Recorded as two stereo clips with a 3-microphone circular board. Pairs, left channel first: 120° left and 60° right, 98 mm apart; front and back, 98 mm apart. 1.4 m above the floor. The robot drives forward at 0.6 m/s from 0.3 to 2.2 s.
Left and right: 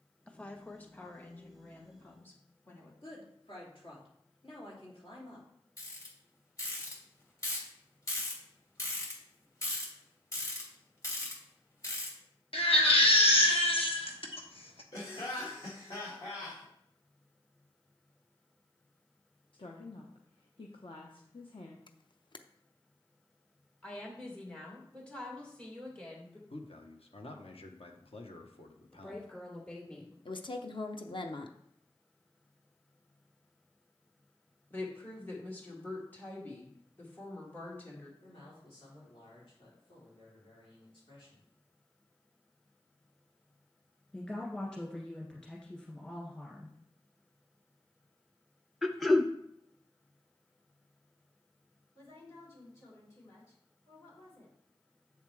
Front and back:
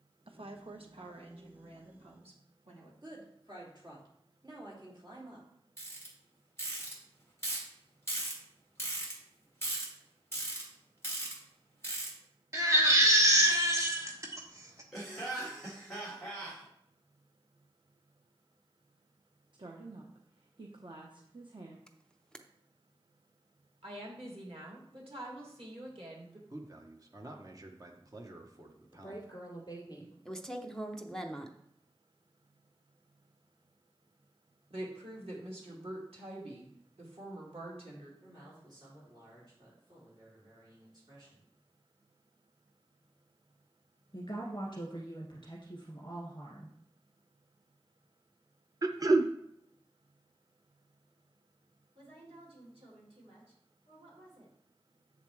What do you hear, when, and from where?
0.3 s a woman speaking: 165° right, 0.9 m; by 2.9 s 175° right, 2 m
3.0 s a woman speaking: 140° left, 3 m
5.8 s a rattle: 65° left, 2.5 m
12.5 s a baby crying: 125° left, 1.1 m
14.9 s laughter: 90° left, 2.5 m
19.5 s a woman speaking: 145° left, 0.9 m
21.9 s a camera shutter: 80° left, 0.5 m
23.8 s a woman speaking: 160° right, 2.5 m
26.5 s a man speaking: 125° left, 1.1 m
28.9 s a woman speaking: 45° left, 3.5 m
30.2 s a woman speaking: 85° left, 0.6 m
34.7 s a woman speaking: 170° right, 2.5 m
38.2 s a man speaking: 135° left, 3.5 m
44.1 s a woman speaking: 40° left, 1.8 m
48.8 s throat clearing: 150° right, 0.6 m
52.0 s a woman speaking: 175° left, 4 m